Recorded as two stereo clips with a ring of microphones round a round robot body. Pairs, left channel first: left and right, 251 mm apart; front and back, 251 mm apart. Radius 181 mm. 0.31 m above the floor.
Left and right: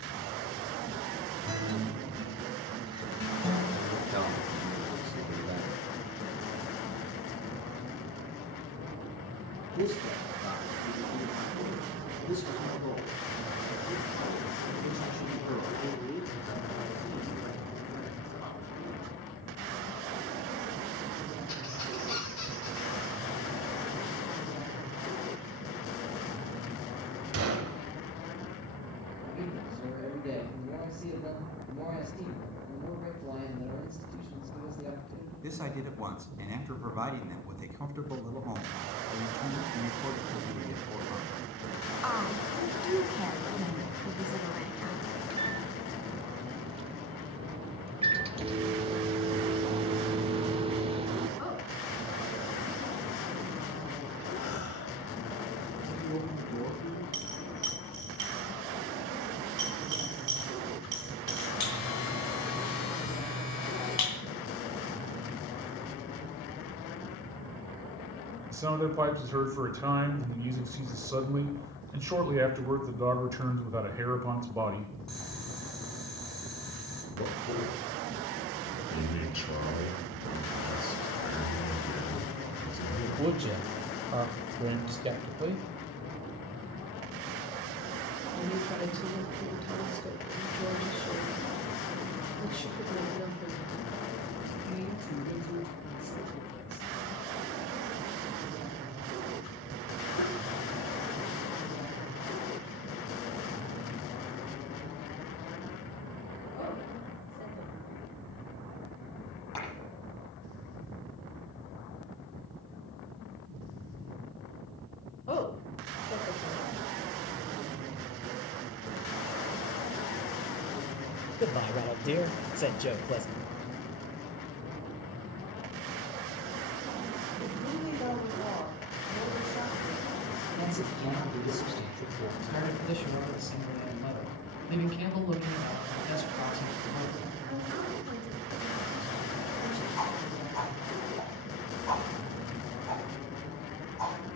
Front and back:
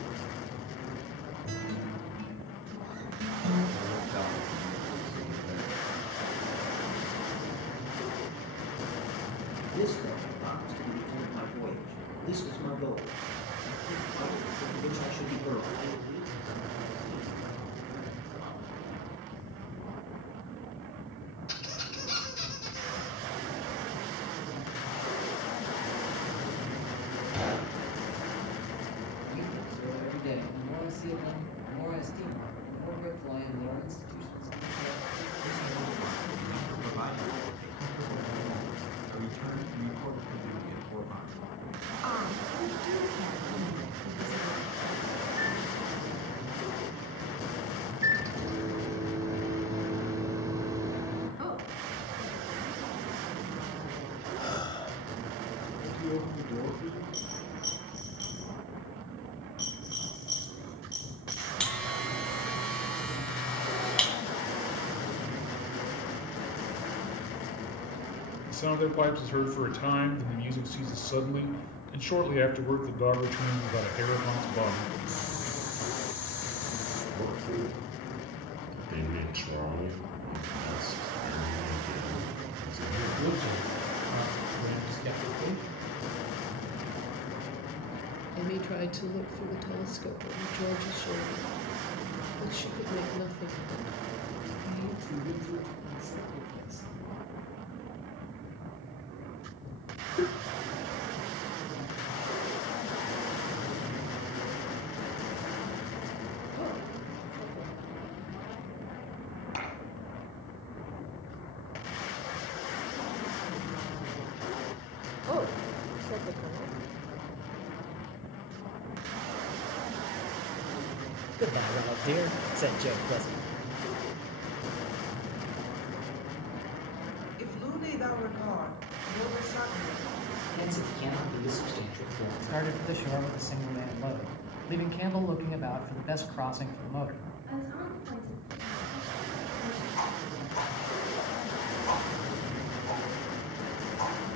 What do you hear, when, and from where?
1.5 s a guitar: 160° right, 2 m
3.7 s a man speaking: 125° right, 1.9 m
9.7 s a man speaking: 50° left, 7.5 m
15.7 s a man speaking: 170° left, 4 m
21.5 s a squeak: 50° left, 8 m
27.3 s a gunshot: 95° right, 1.1 m
29.2 s a man speaking: 5° left, 6 m
35.4 s a man speaking: 170° right, 3 m
42.0 s a woman speaking: 175° right, 2.5 m
45.3 s a microwave: 120° right, 0.8 m
51.4 s a woman speaking: 110° left, 3.5 m
54.4 s a gasp: 70° left, 1.4 m
55.8 s a man speaking: 65° left, 7 m
57.1 s a dropped coin: 80° right, 1.8 m
61.6 s a buzzer: 85° left, 3 m
68.5 s a man speaking: 20° right, 1.5 m
75.1 s boiling: straight ahead, 1.8 m
77.1 s a man speaking: 125° left, 4.5 m
83.2 s a man speaking: 155° right, 1.4 m
88.4 s a woman speaking: 5° left, 1.7 m
94.4 s a man speaking: 115° left, 5 m
100.2 s tapping: 55° left, 8 m
106.5 s a woman speaking: 60° left, 7.5 m
109.5 s a clap: 60° left, 8 m
115.3 s a woman speaking: 125° left, 1.2 m
121.4 s a man speaking: 140° left, 1.1 m
127.4 s a woman speaking: 20° left, 2 m
130.5 s a man speaking: 35° left, 7 m
132.4 s a man speaking: 80° left, 3 m
137.5 s a woman speaking: 125° right, 2 m
140.0 s a whoosh: 65° left, 7.5 m